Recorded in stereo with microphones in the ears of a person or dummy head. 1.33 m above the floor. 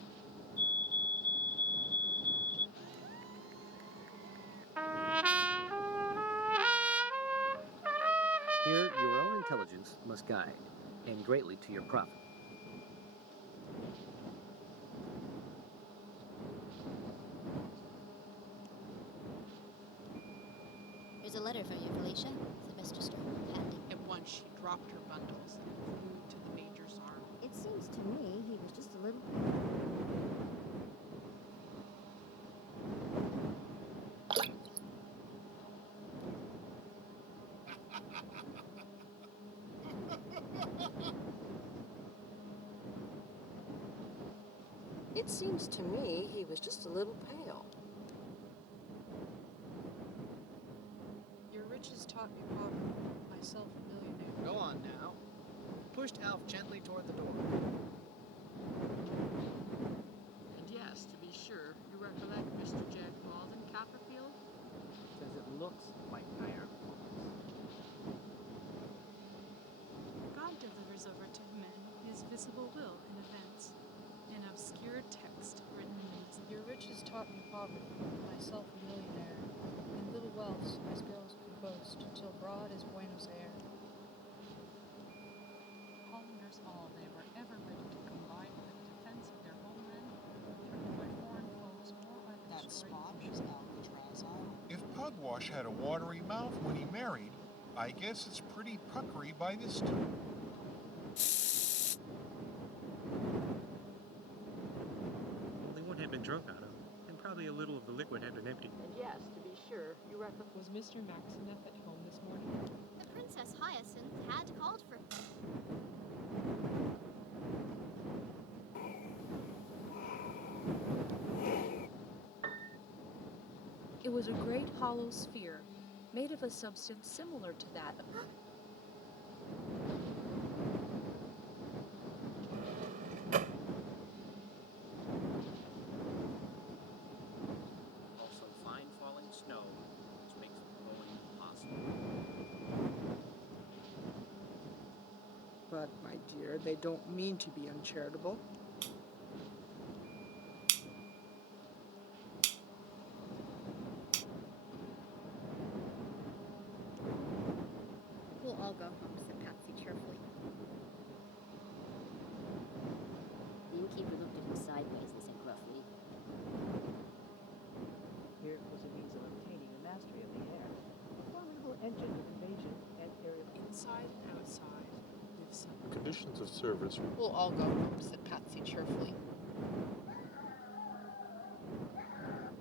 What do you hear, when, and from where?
0.6 s a fire alarm: 10° left (ahead or behind)
2.8 s a clap: 75° right (ahead or behind)
4.8 s a trumpet: 5° right (ahead or behind)
8.7 s a man speaking: 80° right
21.2 s a woman speaking: 25° left (ahead or behind)
23.9 s a woman speaking: 60° right (ahead or behind)
27.4 s a woman speaking: 80° left
34.3 s dripping: 30° right (ahead or behind)
37.7 s laughter: 45° right (ahead or behind)
45.1 s a woman speaking: 20° left (ahead or behind)
51.5 s a woman speaking: 70° right (ahead or behind)
54.4 s a man speaking: 60° right (ahead or behind)
60.5 s a woman speaking: 75° left (ahead or behind)
65.2 s a man speaking: 15° left (ahead or behind)
70.3 s a woman speaking: 75° right (ahead or behind)
76.5 s a woman speaking: 5° left (ahead or behind)
86.1 s a woman speaking: centre (ahead or behind)
92.5 s a woman speaking: 30° left (ahead or behind)
94.7 s a man speaking: 5° left (ahead or behind)
101.2 s a hiss: 45° left (ahead or behind)
105.6 s a man speaking: 70° right (ahead or behind)
108.8 s a woman speaking: 5° right (ahead or behind)
110.5 s a woman speaking: 35° left (ahead or behind)
113.0 s a woman speaking: 65° right (ahead or behind)
115.1 s a gunshot: 85° right
118.8 s breathing: 50° left (ahead or behind)
122.4 s a piano: 40° right (ahead or behind)
124.0 s a woman speaking: 20° left (ahead or behind)
128.1 s a gasp: 30° right (ahead or behind)
132.5 s a sliding door: 45° right (ahead or behind)
138.2 s a man speaking: 80° left
145.7 s a woman speaking: 15° left (ahead or behind)
148.8 s a clap: 75° right (ahead or behind)
158.4 s a woman speaking: 10° left (ahead or behind)
163.7 s a woman speaking: 70° left (ahead or behind)
168.4 s a man speaking: 40° left (ahead or behind)
173.6 s a woman speaking: 75° left (ahead or behind)
175.8 s a man speaking: 30° left (ahead or behind)
177.2 s a woman speaking: 50° left (ahead or behind)
180.1 s a dog barking: 60° left (ahead or behind)